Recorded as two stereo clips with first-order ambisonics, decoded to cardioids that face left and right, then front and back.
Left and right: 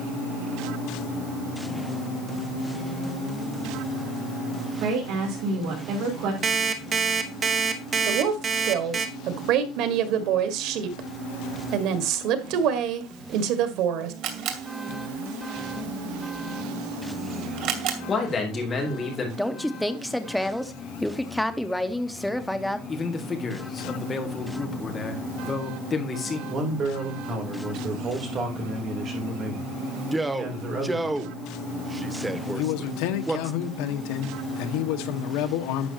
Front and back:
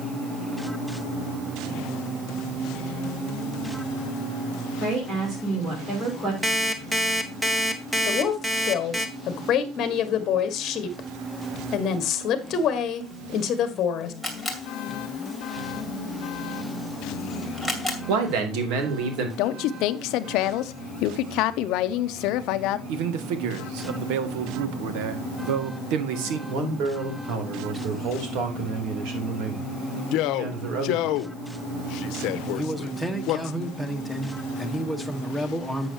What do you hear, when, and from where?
4.8 s a woman speaking: 115° right, 6 m
6.4 s an alarm clock: 100° right, 1.1 m
8.1 s a woman speaking: 55° right, 1.8 m
14.2 s a camera shutter: 100° right, 2.5 m
18.1 s a man speaking: 160° left, 3 m
19.4 s a woman speaking: straight ahead, 0.7 m
22.9 s a man speaking: 160° left, 2 m
26.5 s a man speaking: 150° right, 3.5 m
30.1 s a man speaking: 10° right, 1.0 m
32.5 s a man speaking: 90° left, 1.3 m